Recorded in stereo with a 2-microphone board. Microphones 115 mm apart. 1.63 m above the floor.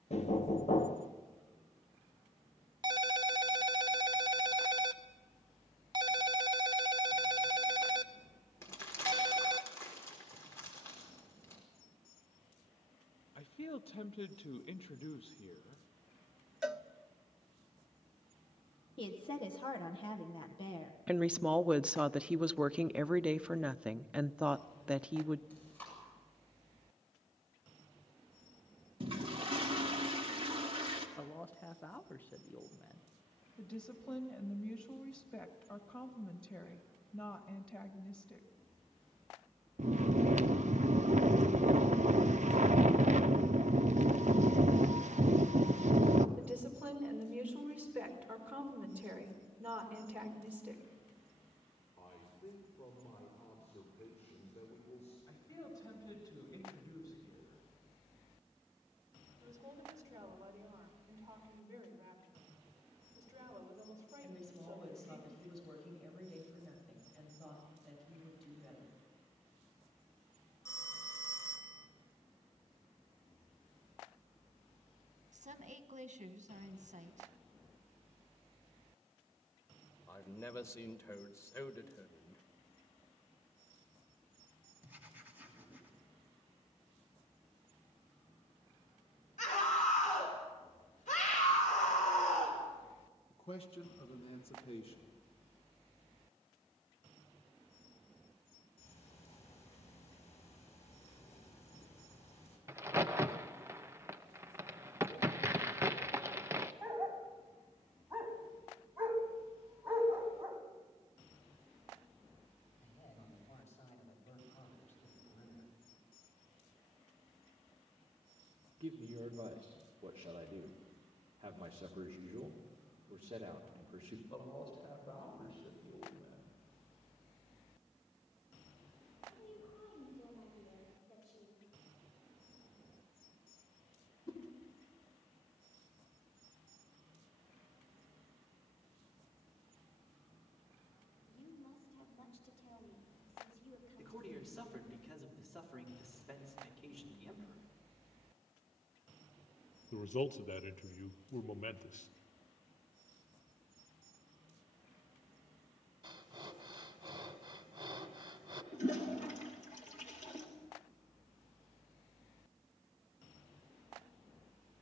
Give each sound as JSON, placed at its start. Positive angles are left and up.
{"t": 0.1, "sound": "knocking", "side_deg": 60, "distance_m": 0.8}
{"t": 2.8, "sound": "a ringtone", "side_deg": -40, "distance_m": 0.6}
{"t": 8.6, "sound": "crumpling", "side_deg": 20, "distance_m": 5.5}
{"t": 13.3, "sound": "a man speaking", "side_deg": 55, "distance_m": 0.7}
{"t": 16.6, "sound": "a cowbell", "side_deg": -5, "distance_m": 0.8}
{"t": 19.0, "sound": "a woman speaking", "side_deg": 45, "distance_m": 1.4}
{"t": 21.1, "sound": "a woman speaking", "side_deg": -10, "distance_m": 0.5}
{"t": 25.5, "sound": "chewing", "side_deg": 15, "distance_m": 7.5}
{"t": 29.0, "sound": "a toilet flushing", "side_deg": -45, "distance_m": 1.9}
{"t": 31.2, "sound": "a man speaking", "side_deg": 15, "distance_m": 0.7}
{"t": 33.6, "sound": "a woman speaking", "side_deg": 30, "distance_m": 1.7}
{"t": 39.8, "sound": "snoring", "side_deg": -80, "distance_m": 0.6}
{"t": 46.4, "sound": "a woman speaking", "side_deg": -15, "distance_m": 4.5}
{"t": 52.0, "sound": "a man speaking", "side_deg": 65, "distance_m": 4.5}
{"t": 55.3, "sound": "a man speaking", "side_deg": 30, "distance_m": 8.0}
{"t": 59.4, "sound": "a woman speaking", "side_deg": -25, "distance_m": 5.5}
{"t": 64.2, "sound": "a woman speaking", "side_deg": 5, "distance_m": 9.5}
{"t": 70.7, "sound": "a phone ringing", "side_deg": 25, "distance_m": 1.5}
{"t": 75.3, "sound": "a woman speaking", "side_deg": -80, "distance_m": 1.4}
{"t": 80.1, "sound": "a man speaking", "side_deg": 20, "distance_m": 1.2}
{"t": 84.8, "sound": "writing", "side_deg": -15, "distance_m": 3.0}
{"t": 89.4, "sound": "a scream", "side_deg": 90, "distance_m": 8.0}
{"t": 93.3, "sound": "a man speaking", "side_deg": 50, "distance_m": 1.7}
{"t": 98.8, "sound": "ticking", "side_deg": 65, "distance_m": 6.5}
{"t": 102.7, "sound": "a crack", "side_deg": -20, "distance_m": 0.8}
{"t": 106.8, "sound": "a dog barking", "side_deg": -15, "distance_m": 3.0}
{"t": 112.8, "sound": "a man speaking", "side_deg": 75, "distance_m": 6.5}
{"t": 118.8, "sound": "a man speaking", "side_deg": -50, "distance_m": 1.8}
{"t": 124.3, "sound": "a man speaking", "side_deg": 45, "distance_m": 6.0}
{"t": 129.3, "sound": "a woman speaking", "side_deg": 80, "distance_m": 8.0}
{"t": 134.3, "sound": "a whoosh", "side_deg": 30, "distance_m": 4.5}
{"t": 141.3, "sound": "a woman speaking", "side_deg": 60, "distance_m": 4.0}
{"t": 144.0, "sound": "a man speaking", "side_deg": 0, "distance_m": 5.0}
{"t": 149.9, "sound": "a man speaking", "side_deg": 85, "distance_m": 0.8}
{"t": 156.0, "sound": "breathing", "side_deg": -40, "distance_m": 1.6}
{"t": 158.7, "sound": "a toilet flushing", "side_deg": 85, "distance_m": 3.0}